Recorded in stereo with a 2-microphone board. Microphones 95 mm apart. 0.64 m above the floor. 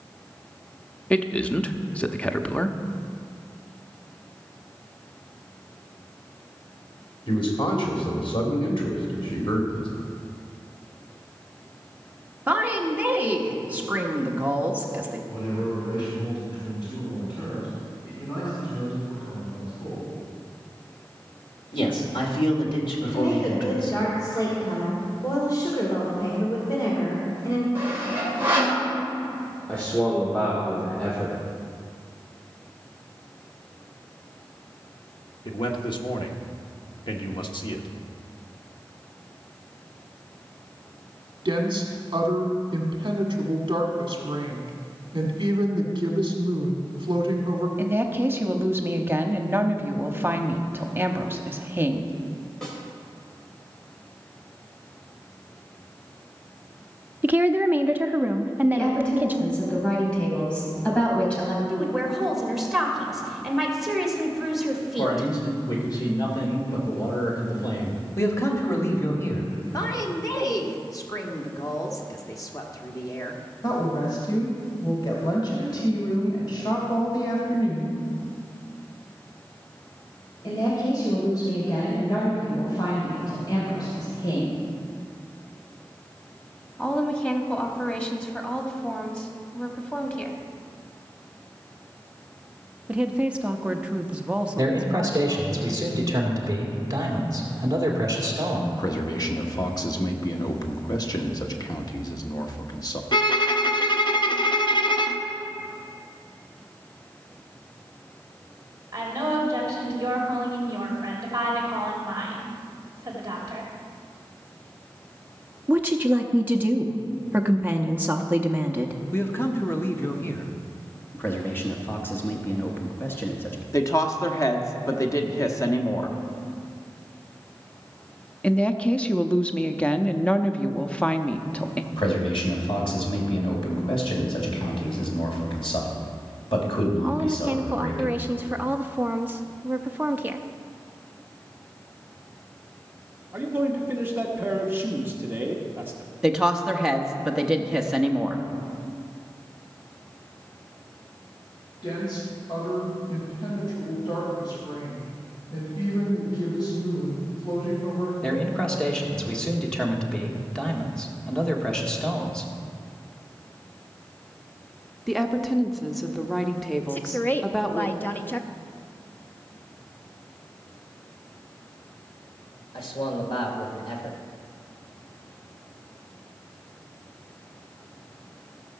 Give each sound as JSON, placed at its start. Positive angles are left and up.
{"t": 1.1, "sound": "a man speaking", "side_deg": 15, "distance_m": 0.6}
{"t": 7.3, "sound": "a man speaking", "side_deg": 70, "distance_m": 2.5}
{"t": 12.5, "sound": "a woman speaking", "side_deg": -20, "distance_m": 1.3}
{"t": 15.3, "sound": "a man speaking", "side_deg": 55, "distance_m": 4.5}
{"t": 21.7, "sound": "a man speaking", "side_deg": 65, "distance_m": 2.0}
{"t": 23.1, "sound": "a woman speaking", "side_deg": 45, "distance_m": 2.0}
{"t": 27.8, "sound": "sawing", "side_deg": -25, "distance_m": 3.0}
{"t": 29.7, "sound": "a man speaking", "side_deg": 15, "distance_m": 1.8}
{"t": 35.5, "sound": "a man speaking", "side_deg": 60, "distance_m": 1.1}
{"t": 41.5, "sound": "a woman speaking", "side_deg": -60, "distance_m": 1.7}
{"t": 47.8, "sound": "a woman speaking", "side_deg": -25, "distance_m": 0.9}
{"t": 52.6, "sound": "a snare drum", "side_deg": 5, "distance_m": 3.0}
{"t": 57.2, "sound": "a woman speaking", "side_deg": -20, "distance_m": 0.6}
{"t": 58.7, "sound": "a woman speaking", "side_deg": 15, "distance_m": 4.0}
{"t": 61.7, "sound": "a woman speaking", "side_deg": -5, "distance_m": 2.0}
{"t": 65.0, "sound": "a man speaking", "side_deg": 45, "distance_m": 2.5}
{"t": 68.2, "sound": "a man speaking", "side_deg": 30, "distance_m": 1.5}
{"t": 69.7, "sound": "a woman speaking", "side_deg": 40, "distance_m": 1.4}
{"t": 73.6, "sound": "a woman speaking", "side_deg": 50, "distance_m": 2.5}
{"t": 80.4, "sound": "a woman speaking", "side_deg": 50, "distance_m": 3.0}
{"t": 86.8, "sound": "a woman speaking", "side_deg": 15, "distance_m": 1.4}
{"t": 92.9, "sound": "a woman speaking", "side_deg": -10, "distance_m": 0.8}
{"t": 94.6, "sound": "a man speaking", "side_deg": -35, "distance_m": 2.5}
{"t": 98.7, "sound": "a man speaking", "side_deg": 45, "distance_m": 1.1}
{"t": 103.1, "sound": "a violin", "side_deg": 60, "distance_m": 0.7}
{"t": 108.9, "sound": "a woman speaking", "side_deg": -35, "distance_m": 3.0}
{"t": 115.7, "sound": "a woman speaking", "side_deg": -20, "distance_m": 0.7}
{"t": 119.1, "sound": "a man speaking", "side_deg": 25, "distance_m": 1.0}
{"t": 121.1, "sound": "a man speaking", "side_deg": 25, "distance_m": 1.1}
{"t": 123.7, "sound": "a woman speaking", "side_deg": 35, "distance_m": 0.9}
{"t": 128.4, "sound": "a woman speaking", "side_deg": 15, "distance_m": 0.6}
{"t": 131.9, "sound": "a man speaking", "side_deg": 75, "distance_m": 3.0}
{"t": 137.0, "sound": "a woman speaking", "side_deg": -20, "distance_m": 0.6}
{"t": 143.3, "sound": "a man speaking", "side_deg": -25, "distance_m": 1.2}
{"t": 146.2, "sound": "a woman speaking", "side_deg": -5, "distance_m": 0.9}
{"t": 151.8, "sound": "a woman speaking", "side_deg": 55, "distance_m": 3.5}
{"t": 158.2, "sound": "a man speaking", "side_deg": 10, "distance_m": 1.6}
{"t": 165.1, "sound": "a woman speaking", "side_deg": 0, "distance_m": 0.8}
{"t": 166.9, "sound": "a woman speaking", "side_deg": 20, "distance_m": 0.6}
{"t": 172.7, "sound": "a man speaking", "side_deg": 75, "distance_m": 2.0}